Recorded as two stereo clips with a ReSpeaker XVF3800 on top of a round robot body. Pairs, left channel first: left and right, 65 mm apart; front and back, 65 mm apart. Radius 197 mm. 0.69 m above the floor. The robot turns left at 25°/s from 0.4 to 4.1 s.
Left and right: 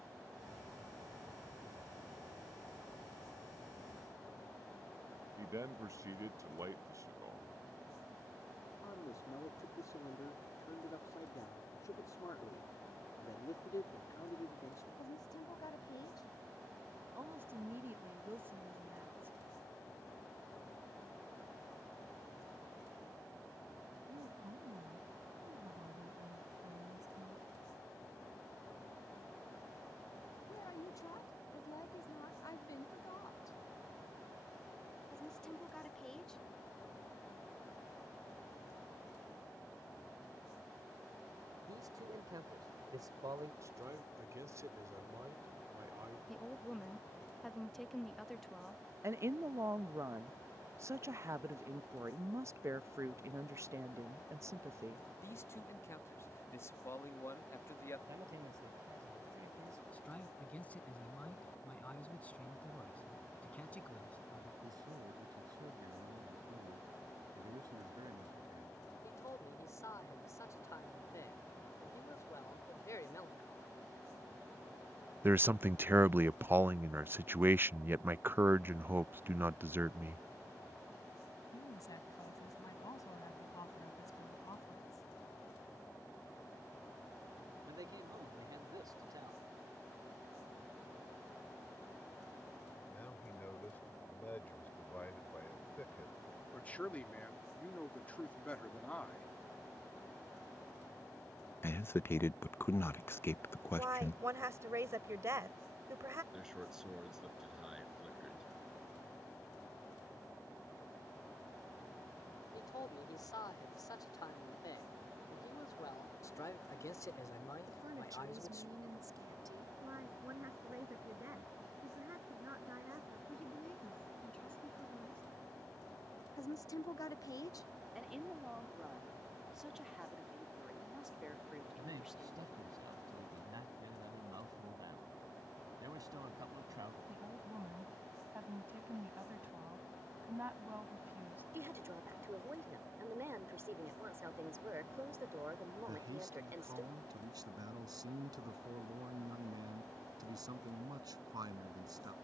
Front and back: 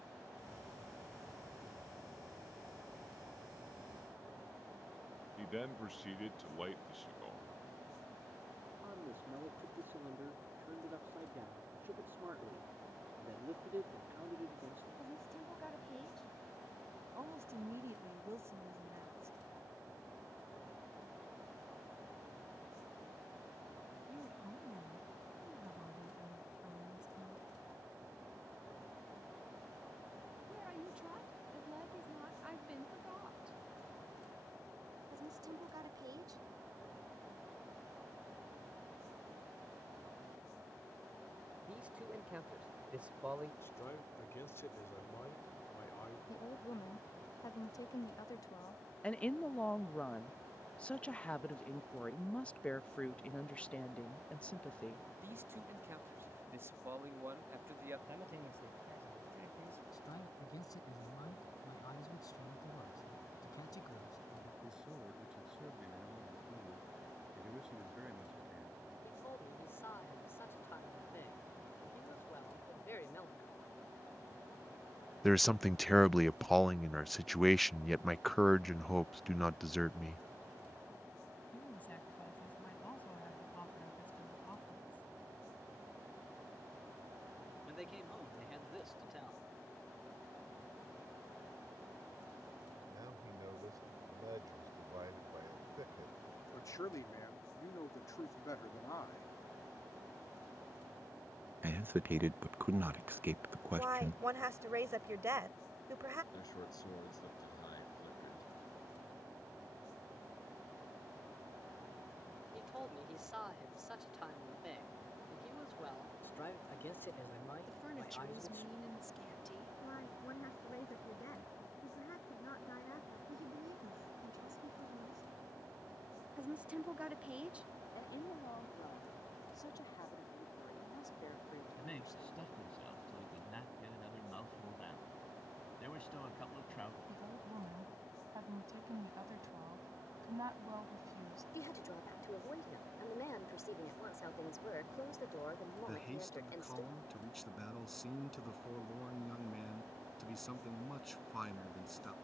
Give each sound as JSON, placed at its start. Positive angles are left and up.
{"t": 5.4, "sound": "a man speaking", "azimuth_deg": -95}
{"t": 8.6, "sound": "a man speaking", "azimuth_deg": 120}
{"t": 15.0, "sound": "a woman speaking", "azimuth_deg": 80}
{"t": 17.1, "sound": "a woman speaking", "azimuth_deg": -140}
{"t": 24.1, "sound": "a woman speaking", "azimuth_deg": -105}
{"t": 30.5, "sound": "a woman speaking", "azimuth_deg": 105}
{"t": 35.1, "sound": "a woman speaking", "azimuth_deg": 170}
{"t": 41.7, "sound": "a man speaking", "azimuth_deg": -110}
{"t": 43.6, "sound": "a man speaking", "azimuth_deg": -50}
{"t": 46.3, "sound": "a woman speaking", "azimuth_deg": 5}
{"t": 49.0, "sound": "a woman speaking", "azimuth_deg": -70}
{"t": 55.2, "sound": "a man speaking", "azimuth_deg": 130}
{"t": 58.1, "sound": "a man speaking", "azimuth_deg": -130}
{"t": 59.9, "sound": "a man speaking", "azimuth_deg": 20}
{"t": 64.6, "sound": "a man speaking", "azimuth_deg": -105}
{"t": 69.0, "sound": "a man speaking", "azimuth_deg": 50}
{"t": 75.2, "sound": "a man speaking", "azimuth_deg": -90}
{"t": 81.5, "sound": "a woman speaking", "azimuth_deg": 65}
{"t": 87.7, "sound": "a man speaking", "azimuth_deg": -95}
{"t": 92.9, "sound": "a man speaking", "azimuth_deg": 155}
{"t": 96.5, "sound": "a man speaking", "azimuth_deg": 25}
{"t": 101.6, "sound": "a man speaking", "azimuth_deg": 130}
{"t": 103.8, "sound": "a woman speaking", "azimuth_deg": -135}
{"t": 106.3, "sound": "a man speaking", "azimuth_deg": -10}
{"t": 112.5, "sound": "a man speaking", "azimuth_deg": 95}
{"t": 116.2, "sound": "a man speaking", "azimuth_deg": 55}
{"t": 117.7, "sound": "a woman speaking", "azimuth_deg": -85}
{"t": 119.8, "sound": "a woman speaking", "azimuth_deg": -45}
{"t": 123.3, "sound": "a woman speaking", "azimuth_deg": 165}
{"t": 126.4, "sound": "a woman speaking", "azimuth_deg": 110}
{"t": 128.0, "sound": "a woman speaking", "azimuth_deg": -10}
{"t": 131.8, "sound": "a man speaking", "azimuth_deg": -75}
{"t": 137.1, "sound": "a woman speaking", "azimuth_deg": -150}
{"t": 141.5, "sound": "a woman speaking", "azimuth_deg": -40}
{"t": 145.8, "sound": "a man speaking", "azimuth_deg": -90}